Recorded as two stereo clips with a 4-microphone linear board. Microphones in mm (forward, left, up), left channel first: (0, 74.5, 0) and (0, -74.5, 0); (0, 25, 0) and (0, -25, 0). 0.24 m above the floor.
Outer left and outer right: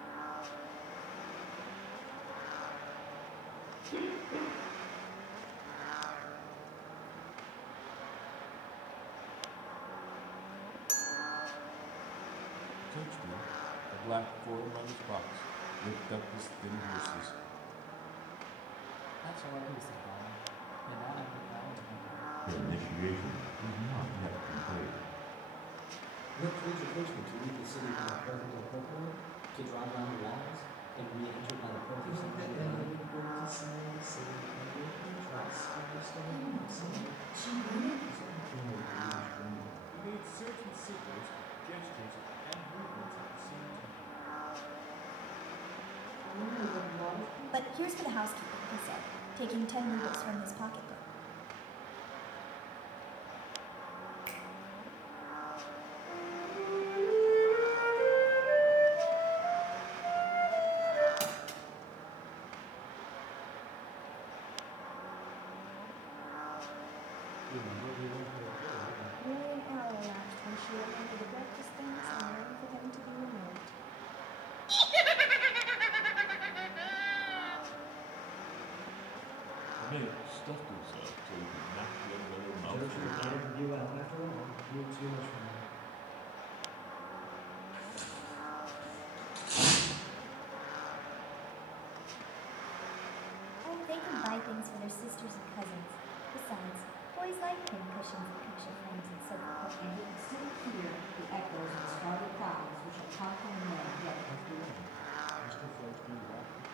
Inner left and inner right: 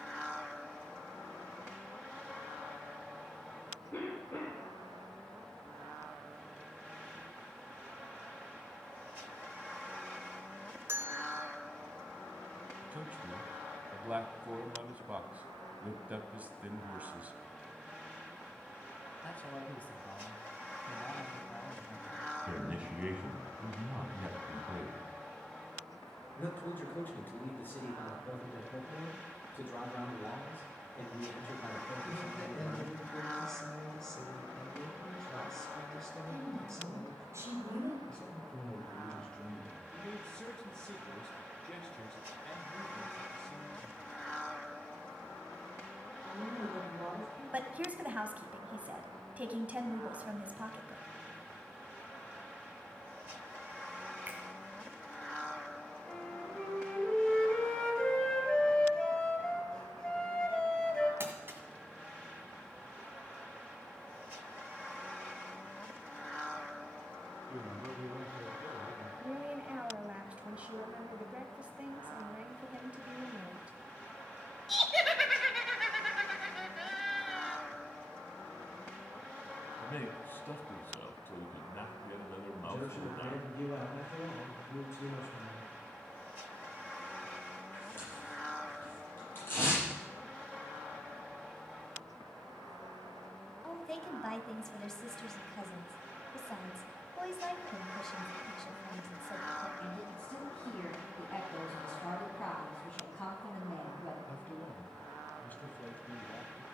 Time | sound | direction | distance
3.9 | a cough | 40° left (ahead or behind) | 3 m
10.9 | a bell | 55° right (ahead or behind) | 1.2 m
12.8 | a man speaking | 30° right (ahead or behind) | 1.1 m
19.2 | a man speaking | 30° left (ahead or behind) | 1.3 m
22.5 | a man speaking | 25° right (ahead or behind) | 2 m
26.4 | a man speaking | 40° left (ahead or behind) | 3.5 m
32.0 | a woman speaking | 10° left (ahead or behind) | 4 m
36.3 | a woman speaking | 70° right (ahead or behind) | 3.5 m
38.1 | a man speaking | 20° left (ahead or behind) | 4 m
39.9 | a man speaking | 15° left (ahead or behind) | 3 m
46.2 | a woman speaking | 10° left (ahead or behind) | 5.5 m
47.5 | a woman speaking | 30° right (ahead or behind) | 1.3 m
54.3 | a finger snap | 35° right (ahead or behind) | 1.8 m
56.1 | a flute | 20° left (ahead or behind) | 4 m
61.2 | crumpling | 50° right (ahead or behind) | 2 m
67.5 | a man speaking | 40° right (ahead or behind) | 1.7 m
69.2 | a woman speaking | 30° right (ahead or behind) | 1.1 m
74.7 | laughter | centre (ahead or behind) | 0.9 m
79.8 | a man speaking | 45° left (ahead or behind) | 1.3 m
82.6 | a man speaking | 65° left (ahead or behind) | 5 m
87.7 | tearing paper | 45° left (ahead or behind) | 7 m
93.6 | a woman speaking | 10° left (ahead or behind) | 1.1 m
99.8 | a woman speaking | 20° left (ahead or behind) | 2.0 m
104.3 | a man speaking | 35° left (ahead or behind) | 1.2 m